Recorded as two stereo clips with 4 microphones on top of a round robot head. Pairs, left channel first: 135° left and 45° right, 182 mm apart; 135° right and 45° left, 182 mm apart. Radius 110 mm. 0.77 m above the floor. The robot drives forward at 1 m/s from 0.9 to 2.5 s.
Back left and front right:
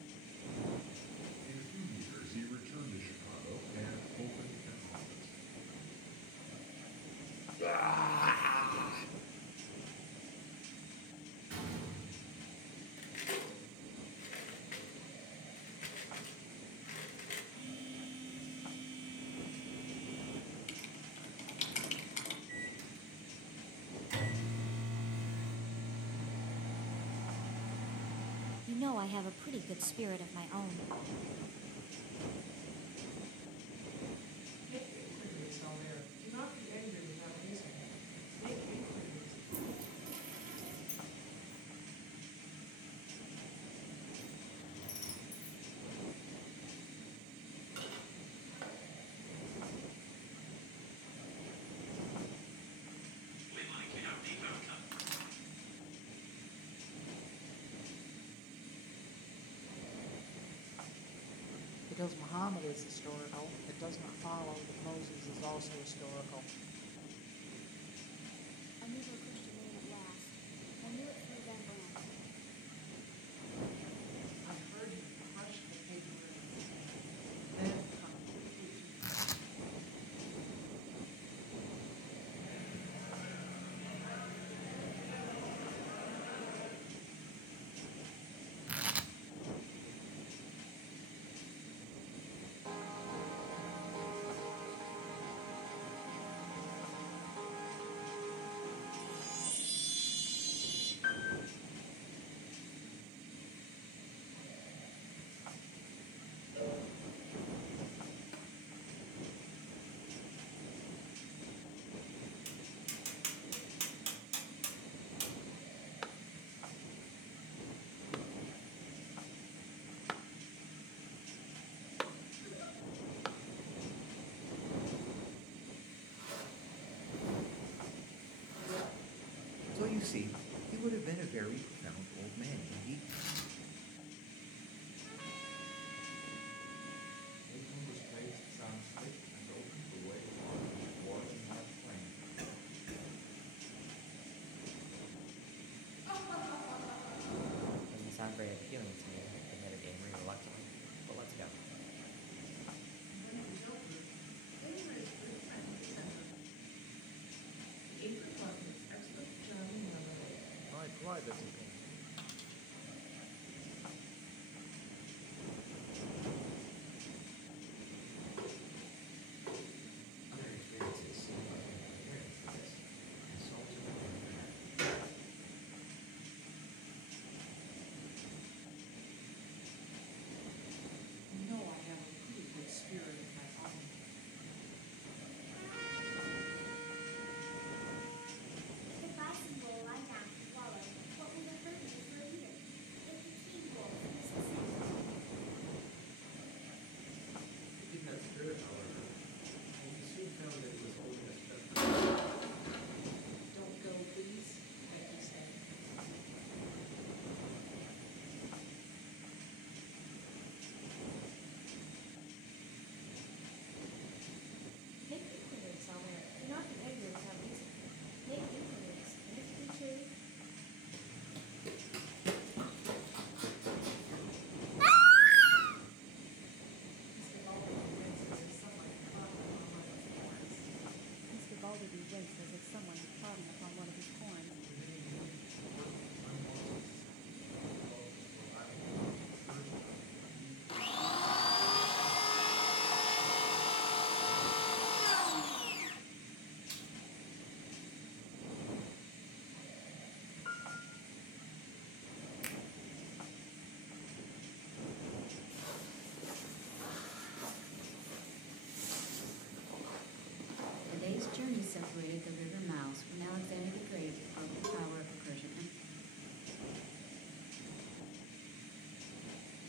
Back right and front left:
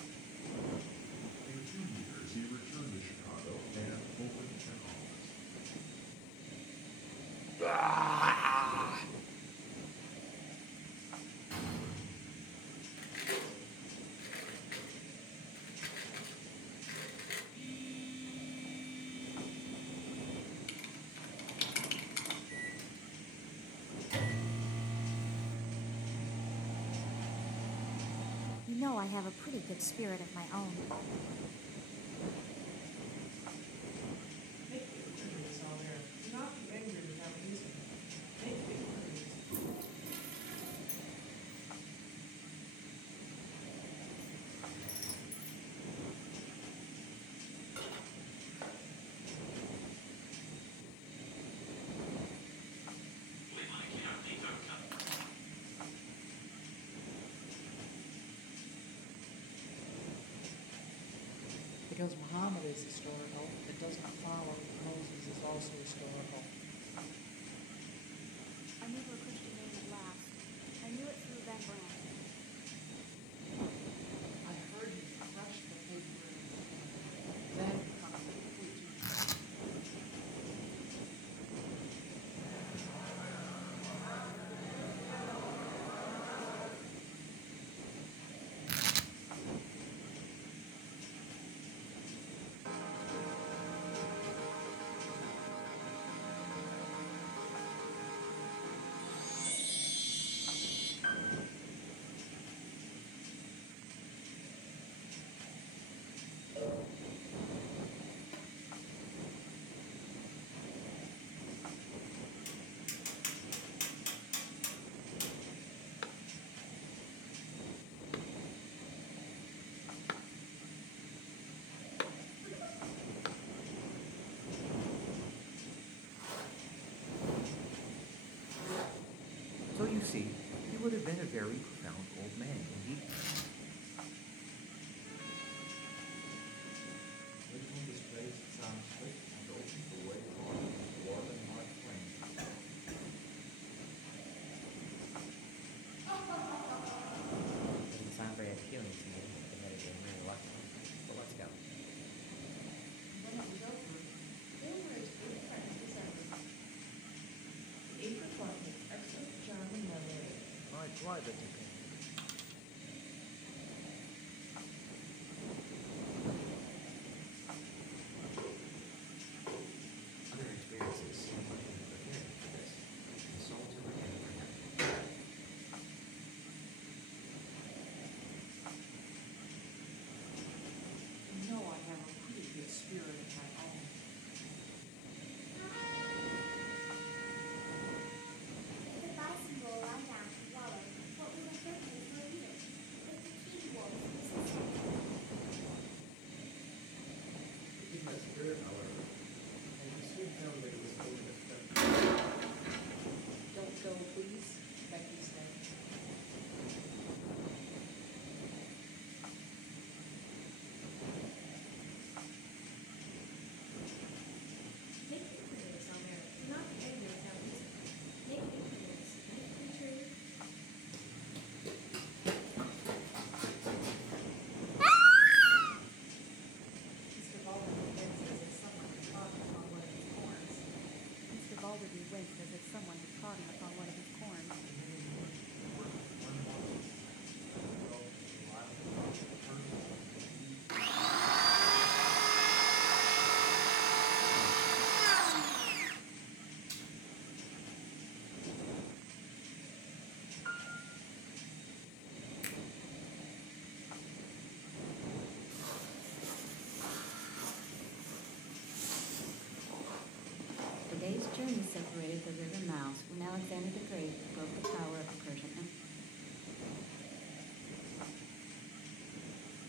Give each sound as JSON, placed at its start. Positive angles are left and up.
{"t": 1.5, "sound": "a man speaking", "azimuth_deg": -40, "distance_m": 1.8}
{"t": 7.6, "sound": "a scream", "azimuth_deg": 140, "distance_m": 1.2}
{"t": 11.5, "sound": "a door slam", "azimuth_deg": -55, "distance_m": 4.0}
{"t": 13.0, "sound": "cutlery clinking", "azimuth_deg": -175, "distance_m": 1.0}
{"t": 17.5, "sound": "a phone buzzing", "azimuth_deg": -50, "distance_m": 1.4}
{"t": 20.7, "sound": "writing", "azimuth_deg": -175, "distance_m": 1.0}
{"t": 22.5, "sound": "a microwave", "azimuth_deg": -20, "distance_m": 4.0}
{"t": 28.7, "sound": "a woman speaking", "azimuth_deg": -75, "distance_m": 0.5}
{"t": 30.9, "sound": "a thud", "azimuth_deg": -65, "distance_m": 4.0}
{"t": 34.7, "sound": "a woman speaking", "azimuth_deg": -35, "distance_m": 3.5}
{"t": 39.4, "sound": "a toilet flushing", "azimuth_deg": 5, "distance_m": 1.5}
{"t": 40.9, "sound": "a sliding door", "azimuth_deg": -170, "distance_m": 2.5}
{"t": 47.8, "sound": "dishes clattering", "azimuth_deg": -35, "distance_m": 3.0}
{"t": 53.5, "sound": "whispering", "azimuth_deg": -75, "distance_m": 3.0}
{"t": 54.9, "sound": "a pop", "azimuth_deg": -40, "distance_m": 2.5}
{"t": 61.9, "sound": "a woman speaking", "azimuth_deg": -160, "distance_m": 0.8}
{"t": 68.8, "sound": "a woman speaking", "azimuth_deg": 120, "distance_m": 0.8}
{"t": 74.4, "sound": "a woman speaking", "azimuth_deg": -20, "distance_m": 2.0}
{"t": 79.0, "sound": "tearing paper", "azimuth_deg": 180, "distance_m": 0.8}
{"t": 82.4, "sound": "a microwave", "azimuth_deg": 155, "distance_m": 0.5}
{"t": 88.7, "sound": "tearing paper", "azimuth_deg": 35, "distance_m": 0.5}
{"t": 92.7, "sound": "a piano", "azimuth_deg": 20, "distance_m": 1.0}
{"t": 99.0, "sound": "a chime", "azimuth_deg": -55, "distance_m": 4.5}
{"t": 101.0, "sound": "a piano", "azimuth_deg": 175, "distance_m": 1.1}
{"t": 106.5, "sound": "a cowbell", "azimuth_deg": -20, "distance_m": 4.5}
{"t": 108.3, "sound": "tapping", "azimuth_deg": 170, "distance_m": 1.5}
{"t": 112.5, "sound": "tapping", "azimuth_deg": -95, "distance_m": 2.5}
{"t": 116.0, "sound": "a clap", "azimuth_deg": -135, "distance_m": 0.6}
{"t": 122.4, "sound": "a giggle", "azimuth_deg": 105, "distance_m": 2.5}
{"t": 125.8, "sound": "a zipper", "azimuth_deg": -60, "distance_m": 4.0}
{"t": 129.8, "sound": "a man speaking", "azimuth_deg": -30, "distance_m": 0.9}
{"t": 133.1, "sound": "tearing paper", "azimuth_deg": 180, "distance_m": 1.6}
{"t": 135.0, "sound": "a trumpet", "azimuth_deg": -135, "distance_m": 1.8}
{"t": 137.5, "sound": "a man speaking", "azimuth_deg": 155, "distance_m": 2.5}
{"t": 142.4, "sound": "a cough", "azimuth_deg": -60, "distance_m": 4.5}
{"t": 146.1, "sound": "laughter", "azimuth_deg": 175, "distance_m": 2.5}
{"t": 147.9, "sound": "a man speaking", "azimuth_deg": -90, "distance_m": 0.8}
{"t": 153.1, "sound": "a woman speaking", "azimuth_deg": 165, "distance_m": 3.0}
{"t": 157.9, "sound": "a woman speaking", "azimuth_deg": 140, "distance_m": 2.5}
{"t": 160.7, "sound": "a man speaking", "azimuth_deg": -85, "distance_m": 0.6}
{"t": 162.2, "sound": "a dropped coin", "azimuth_deg": 70, "distance_m": 0.9}
{"t": 168.4, "sound": "dishes clattering", "azimuth_deg": -55, "distance_m": 4.0}
{"t": 170.3, "sound": "a man speaking", "azimuth_deg": 135, "distance_m": 3.0}
{"t": 174.8, "sound": "a gunshot", "azimuth_deg": -55, "distance_m": 4.0}
{"t": 181.3, "sound": "a woman speaking", "azimuth_deg": -15, "distance_m": 2.0}
{"t": 185.5, "sound": "a trumpet", "azimuth_deg": -60, "distance_m": 4.0}
{"t": 188.9, "sound": "a woman speaking", "azimuth_deg": -25, "distance_m": 2.5}
{"t": 197.8, "sound": "a man speaking", "azimuth_deg": -25, "distance_m": 3.5}
{"t": 201.7, "sound": "a door slam", "azimuth_deg": 70, "distance_m": 1.1}
{"t": 203.5, "sound": "a woman speaking", "azimuth_deg": 120, "distance_m": 2.5}
{"t": 215.1, "sound": "a woman speaking", "azimuth_deg": -110, "distance_m": 1.4}
{"t": 220.9, "sound": "running footsteps", "azimuth_deg": 70, "distance_m": 0.7}
{"t": 224.8, "sound": "a baby crying", "azimuth_deg": -40, "distance_m": 0.7}
{"t": 227.1, "sound": "a woman speaking", "azimuth_deg": 145, "distance_m": 3.0}
{"t": 231.3, "sound": "a woman speaking", "azimuth_deg": -65, "distance_m": 0.6}
{"t": 234.7, "sound": "a man speaking", "azimuth_deg": -35, "distance_m": 3.5}
{"t": 240.7, "sound": "a blender", "azimuth_deg": 75, "distance_m": 0.6}
{"t": 246.7, "sound": "a splash", "azimuth_deg": -30, "distance_m": 2.0}
{"t": 250.4, "sound": "a piano", "azimuth_deg": 75, "distance_m": 1.4}
{"t": 252.4, "sound": "a finger snap", "azimuth_deg": -135, "distance_m": 0.9}
{"t": 255.5, "sound": "footsteps", "azimuth_deg": 80, "distance_m": 1.6}
{"t": 260.9, "sound": "a woman speaking", "azimuth_deg": -35, "distance_m": 1.0}
{"t": 264.6, "sound": "a bell", "azimuth_deg": -55, "distance_m": 3.0}